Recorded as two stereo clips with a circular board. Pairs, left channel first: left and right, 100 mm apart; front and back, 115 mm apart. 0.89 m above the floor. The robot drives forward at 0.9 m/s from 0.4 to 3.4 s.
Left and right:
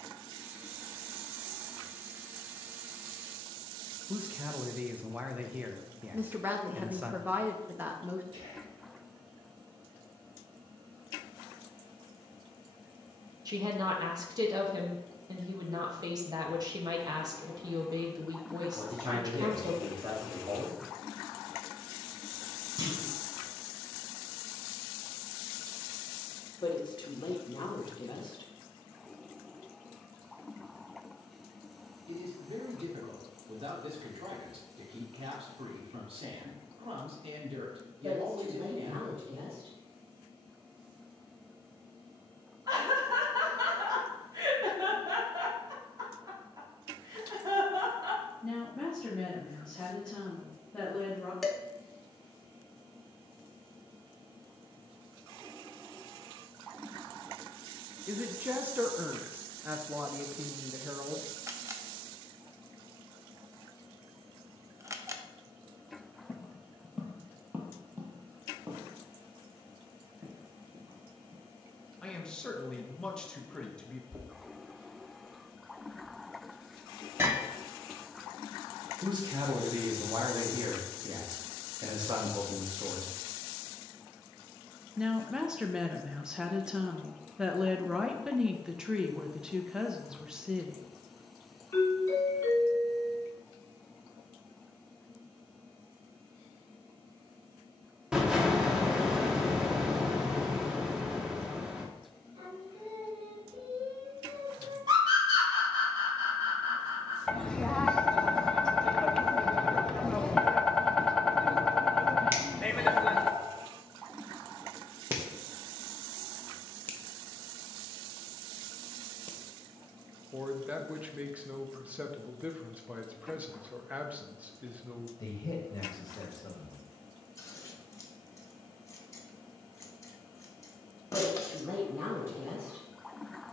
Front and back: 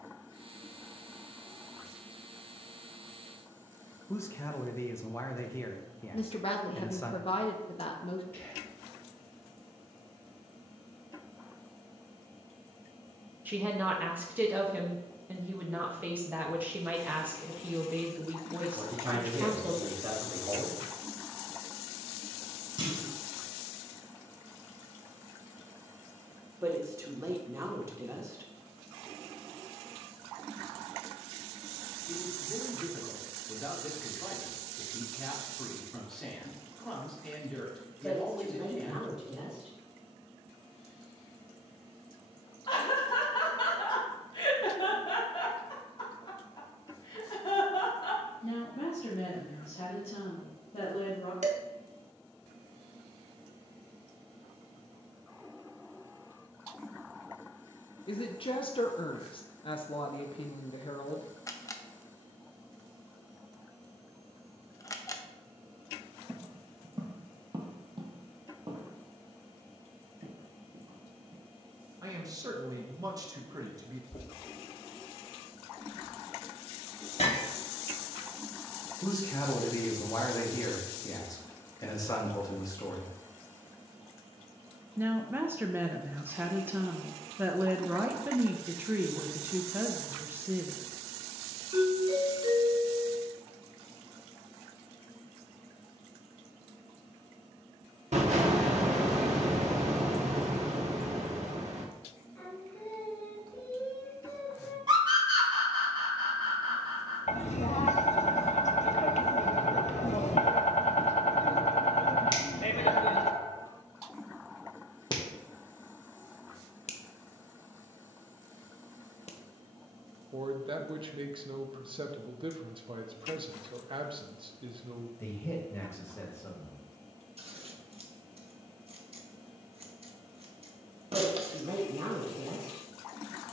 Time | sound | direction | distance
4.1 | a man speaking | 35° right | 0.7 m
6.1 | a woman speaking | 20° right | 0.8 m
8.3 | whispering | 75° right | 3.5 m
13.4 | a woman speaking | 110° right | 1.2 m
18.8 | a man speaking | 130° right | 1.8 m
22.8 | a clunk | 130° right | 1.3 m
26.6 | a woman speaking | 120° left | 1.1 m
32.1 | a man speaking | 85° right | 1.9 m
38.0 | a woman speaking | 95° right | 1.8 m
42.7 | laughter | 45° right | 2 m
48.4 | a woman speaking | 10° left | 1.3 m
51.4 | dishes clattering | straight behind | 1.0 m
58.1 | a woman speaking | 25° right | 0.5 m
61.5 | a camera shutter | 45° right | 0.5 m
66.3 | footsteps | 130° left | 0.9 m
72.0 | a man speaking | 165° left | 0.9 m
74.1 | knocking | 25° right | 1.0 m
79.0 | a man speaking | 55° right | 1.5 m
85.0 | a woman speaking | 160° right | 0.7 m
91.7 | a doorbell | 150° left | 3.5 m
98.1 | an explosion | 170° right | 1.1 m
102.3 | singing | 70° right | 2.5 m
104.9 | a scream | 135° right | 3 m
107.3 | tapping | 10° left | 0.6 m
112.3 | a finger snap | 30° right | 1.0 m
116.9 | a finger snap | 20° left | 0.6 m
120.3 | a man speaking | 160° right | 0.6 m
125.2 | a man speaking | 60° left | 1.3 m
127.4 | scissors | 150° left | 0.9 m
131.1 | a woman speaking | 150° right | 1.3 m